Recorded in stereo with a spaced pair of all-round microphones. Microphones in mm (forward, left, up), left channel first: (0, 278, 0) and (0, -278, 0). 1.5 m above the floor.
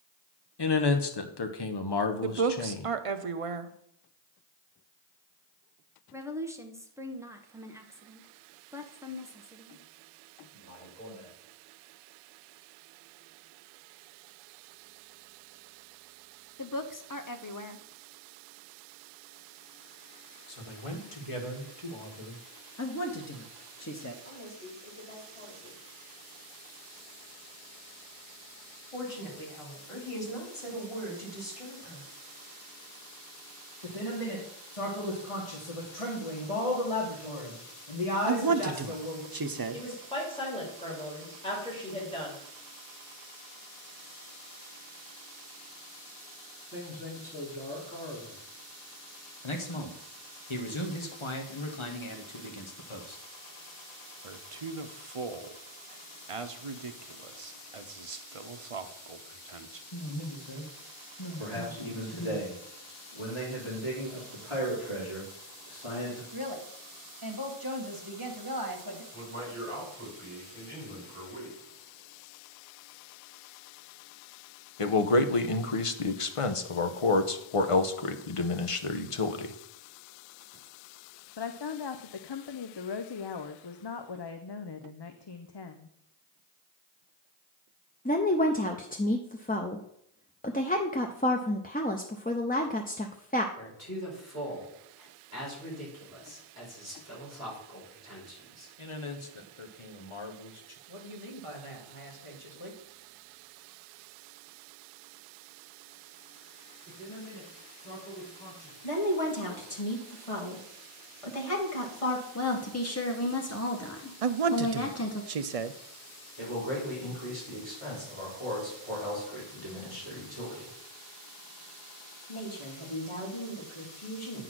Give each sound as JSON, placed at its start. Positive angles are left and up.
{"t": 0.6, "sound": "a man speaking", "side_deg": 45, "distance_m": 0.7}
{"t": 2.2, "sound": "a woman speaking", "side_deg": -70, "distance_m": 0.8}
{"t": 6.1, "sound": "a woman speaking", "side_deg": -5, "distance_m": 0.9}
{"t": 10.5, "sound": "a man speaking", "side_deg": 30, "distance_m": 5.0}
{"t": 16.6, "sound": "a woman speaking", "side_deg": 35, "distance_m": 0.8}
{"t": 20.5, "sound": "a man speaking", "side_deg": 65, "distance_m": 1.8}
{"t": 22.8, "sound": "a man speaking", "side_deg": 30, "distance_m": 0.8}
{"t": 24.2, "sound": "a woman speaking", "side_deg": 60, "distance_m": 4.5}
{"t": 28.9, "sound": "a woman speaking", "side_deg": 65, "distance_m": 3.5}
{"t": 33.8, "sound": "a man speaking", "side_deg": 75, "distance_m": 1.7}
{"t": 38.3, "sound": "a man speaking", "side_deg": -40, "distance_m": 0.7}
{"t": 39.7, "sound": "a woman speaking", "side_deg": 10, "distance_m": 3.0}
{"t": 46.7, "sound": "a man speaking", "side_deg": 15, "distance_m": 4.0}
{"t": 49.4, "sound": "a man speaking", "side_deg": 55, "distance_m": 1.4}
{"t": 54.2, "sound": "a man speaking", "side_deg": -65, "distance_m": 0.8}
{"t": 59.9, "sound": "a man speaking", "side_deg": 50, "distance_m": 1.4}
{"t": 61.4, "sound": "a man speaking", "side_deg": 55, "distance_m": 3.5}
{"t": 66.3, "sound": "a woman speaking", "side_deg": -40, "distance_m": 1.6}
{"t": 69.1, "sound": "a man speaking", "side_deg": 20, "distance_m": 5.0}
{"t": 74.8, "sound": "a man speaking", "side_deg": 65, "distance_m": 0.8}
{"t": 81.4, "sound": "a woman speaking", "side_deg": 50, "distance_m": 0.6}
{"t": 88.0, "sound": "a woman speaking", "side_deg": 15, "distance_m": 0.6}
{"t": 93.6, "sound": "a man speaking", "side_deg": 25, "distance_m": 4.5}
{"t": 98.8, "sound": "a man speaking", "side_deg": 60, "distance_m": 1.2}
{"t": 100.9, "sound": "a man speaking", "side_deg": 65, "distance_m": 2.0}
{"t": 106.9, "sound": "a man speaking", "side_deg": 15, "distance_m": 4.0}
{"t": 108.8, "sound": "a woman speaking", "side_deg": 70, "distance_m": 1.9}
{"t": 112.3, "sound": "a woman speaking", "side_deg": 25, "distance_m": 0.8}
{"t": 114.2, "sound": "a man speaking", "side_deg": -85, "distance_m": 0.6}
{"t": 116.4, "sound": "a man speaking", "side_deg": 55, "distance_m": 4.5}
{"t": 122.3, "sound": "a woman speaking", "side_deg": 60, "distance_m": 3.0}